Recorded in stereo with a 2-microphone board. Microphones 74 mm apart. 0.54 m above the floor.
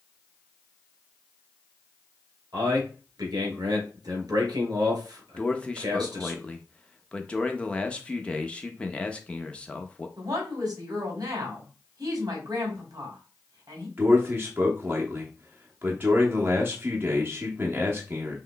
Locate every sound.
2.5 s a man speaking: 65° right (ahead or behind), 2 m
5.4 s a man speaking: 15° left (ahead or behind), 0.7 m
10.2 s a woman speaking: 55° right (ahead or behind), 2 m
14.0 s a man speaking: 25° right (ahead or behind), 0.9 m